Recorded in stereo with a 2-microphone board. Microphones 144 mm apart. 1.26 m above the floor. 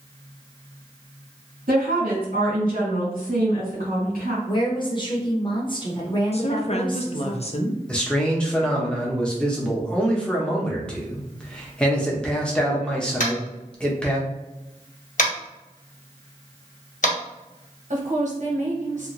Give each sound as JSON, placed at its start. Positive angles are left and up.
{"t": 1.7, "sound": "a woman speaking", "side_deg": -75, "distance_m": 1.8}
{"t": 4.5, "sound": "a woman speaking", "side_deg": 35, "distance_m": 0.9}
{"t": 6.3, "sound": "a woman speaking", "side_deg": 45, "distance_m": 0.5}
{"t": 7.9, "sound": "a man speaking", "side_deg": 5, "distance_m": 0.8}
{"t": 13.2, "sound": "tapping", "side_deg": 65, "distance_m": 1.2}
{"t": 17.9, "sound": "a woman speaking", "side_deg": -60, "distance_m": 1.1}